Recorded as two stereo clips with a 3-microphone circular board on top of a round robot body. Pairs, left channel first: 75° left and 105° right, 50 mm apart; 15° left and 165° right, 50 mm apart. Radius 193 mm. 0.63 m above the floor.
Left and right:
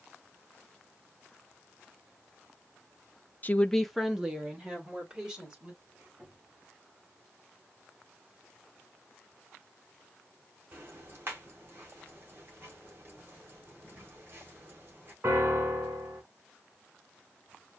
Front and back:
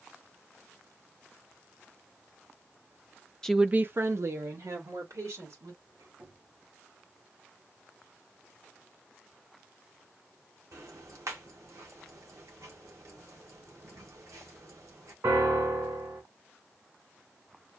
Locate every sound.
3.4 s a woman speaking: 85° left, 0.6 m; by 5.8 s 170° right, 2.5 m
5.9 s a squeak: 155° right, 2.0 m
10.7 s ticking: 155° right, 1.5 m
15.2 s a piano: 145° right, 2.5 m